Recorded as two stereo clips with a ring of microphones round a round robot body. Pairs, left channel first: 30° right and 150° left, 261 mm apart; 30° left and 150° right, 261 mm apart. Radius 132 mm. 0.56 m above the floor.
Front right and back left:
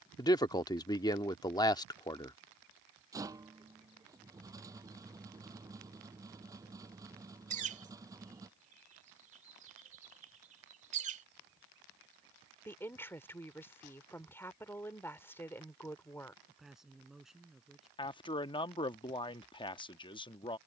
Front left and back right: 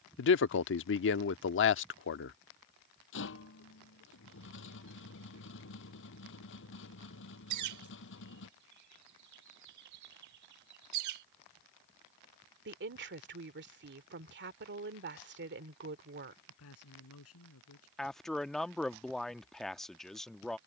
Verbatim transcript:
The difficulties begin with the last quarter. The interest we receive from capital invested in good work. After a number of blind passages and rough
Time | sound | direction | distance
0.2 | a man speaking | 40° left | ?
3.1 | a rattle | 75° left | ?
7.5 | a bird | 150° right | ?
12.7 | a woman speaking | 110° right | ?
16.5 | a man speaking | 60° left | ?
18.0 | a man speaking | 55° right | ?